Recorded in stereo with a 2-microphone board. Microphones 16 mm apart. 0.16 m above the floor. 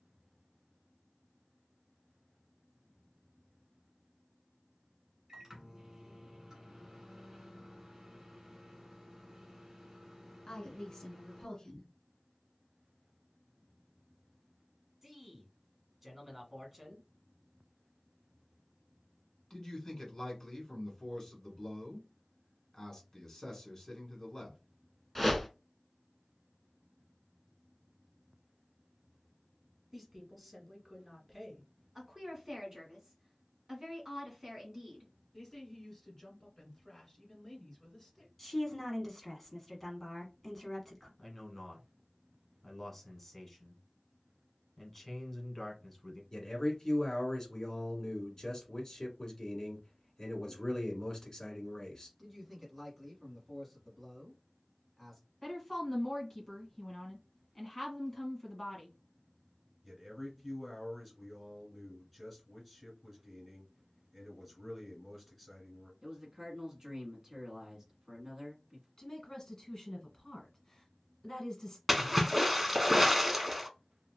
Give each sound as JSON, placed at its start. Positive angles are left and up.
{"t": 5.3, "sound": "a microwave", "side_deg": -35, "distance_m": 1.3}
{"t": 10.5, "sound": "a woman speaking", "side_deg": 45, "distance_m": 1.5}
{"t": 15.0, "sound": "a man speaking", "side_deg": -10, "distance_m": 1.1}
{"t": 19.5, "sound": "a man speaking", "side_deg": 30, "distance_m": 1.6}
{"t": 25.1, "sound": "a whoosh", "side_deg": 5, "distance_m": 0.8}
{"t": 29.9, "sound": "a woman speaking", "side_deg": -5, "distance_m": 1.1}
{"t": 31.9, "sound": "a woman speaking", "side_deg": -30, "distance_m": 1.8}
{"t": 35.3, "sound": "a woman speaking", "side_deg": 15, "distance_m": 2.0}
{"t": 38.4, "sound": "a woman speaking", "side_deg": 10, "distance_m": 1.0}
{"t": 41.2, "sound": "a man speaking", "side_deg": 15, "distance_m": 1.1}
{"t": 46.3, "sound": "a man speaking", "side_deg": 30, "distance_m": 1.5}
{"t": 52.2, "sound": "a man speaking", "side_deg": 0, "distance_m": 1.5}
{"t": 55.4, "sound": "a woman speaking", "side_deg": 20, "distance_m": 1.6}
{"t": 59.8, "sound": "a man speaking", "side_deg": -5, "distance_m": 1.4}
{"t": 66.0, "sound": "a man speaking", "side_deg": -35, "distance_m": 1.3}
{"t": 69.0, "sound": "a woman speaking", "side_deg": 35, "distance_m": 1.3}
{"t": 71.9, "sound": "a splash", "side_deg": -10, "distance_m": 0.6}